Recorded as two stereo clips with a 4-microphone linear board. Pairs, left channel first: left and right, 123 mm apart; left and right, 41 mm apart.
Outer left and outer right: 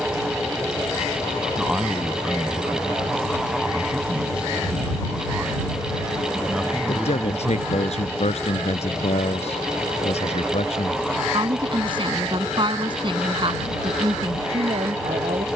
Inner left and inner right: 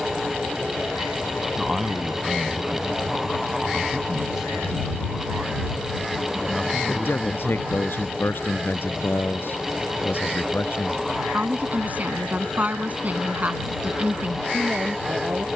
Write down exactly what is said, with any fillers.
So I will add you guys are choice those who first invented balls or reflection. I need to understand that a fireworks can happen, but anything too late.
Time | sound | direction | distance
1.6 | a man speaking | 10° right (ahead or behind) | ?
6.9 | a man speaking | 65° left (ahead or behind) | ?
11.3 | a woman speaking | 45° right (ahead or behind) | ?
14.5 | a woman speaking | 60° right (ahead or behind) | ?